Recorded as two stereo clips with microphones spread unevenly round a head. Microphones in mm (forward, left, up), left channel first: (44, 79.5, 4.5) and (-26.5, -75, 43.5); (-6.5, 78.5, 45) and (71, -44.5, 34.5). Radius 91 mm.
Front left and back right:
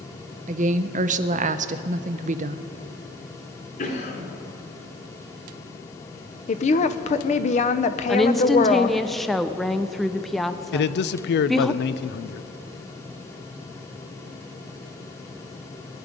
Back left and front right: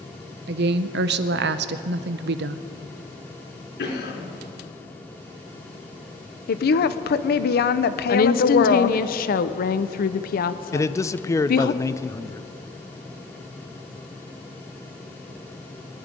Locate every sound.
0.5 s a woman speaking: 65° right, 0.7 m
3.8 s a cough: 110° left, 4 m
6.5 s a woman speaking: 110° left, 0.7 m
8.1 s a woman speaking: 150° left, 0.5 m
10.7 s a man speaking: 50° left, 0.6 m